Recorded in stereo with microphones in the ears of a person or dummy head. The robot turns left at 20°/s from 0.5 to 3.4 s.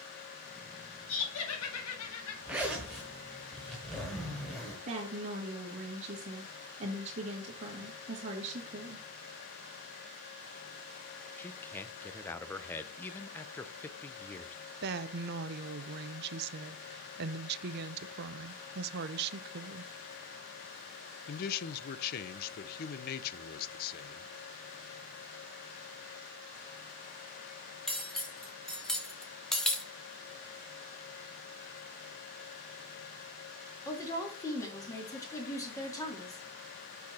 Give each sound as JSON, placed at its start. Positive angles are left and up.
{"t": 1.1, "sound": "laughter", "side_deg": 80, "distance_m": 1.9}
{"t": 2.5, "sound": "a zipper", "side_deg": -5, "distance_m": 1.1}
{"t": 4.8, "sound": "a woman speaking", "side_deg": -40, "distance_m": 2.0}
{"t": 11.4, "sound": "a man speaking", "side_deg": 10, "distance_m": 0.6}
{"t": 14.8, "sound": "a woman speaking", "side_deg": -55, "distance_m": 0.7}
{"t": 21.3, "sound": "a man speaking", "side_deg": 50, "distance_m": 0.7}
{"t": 27.9, "sound": "cutlery clinking", "side_deg": 0, "distance_m": 0.8}
{"t": 33.9, "sound": "a woman speaking", "side_deg": 20, "distance_m": 2.0}